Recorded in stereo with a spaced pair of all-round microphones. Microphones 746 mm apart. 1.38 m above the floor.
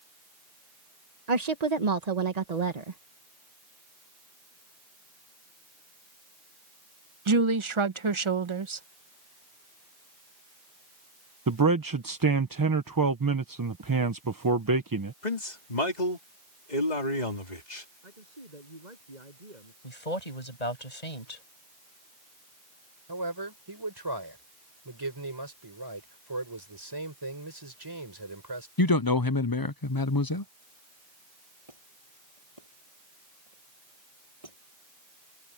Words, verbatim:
Our ship was at Malta when I got the letter. Julie shrugged her shoulders. The bread should stand ten or twelve minutes in the pans before baking it. Prince Michael Illarionovich. I can see that you like the idea. We thought he was about to faint. However, he would try it. McGivney must be right, for it was the same thing Missus James had impressed. You don't know him in America, mademoiselle?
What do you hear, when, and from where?
1.3 s a woman speaking: 65° right (ahead or behind)
7.3 s a woman speaking: 45° right (ahead or behind)
11.5 s a man speaking: 30° right (ahead or behind)
15.2 s a man speaking: 85° left
18.0 s a man speaking: 85° right
19.8 s a woman speaking: 70° left (ahead or behind)
23.1 s a man speaking: 35° right (ahead or behind)
28.8 s a man speaking: 30° left (ahead or behind)
31.7 s a squeak: 50° right (ahead or behind)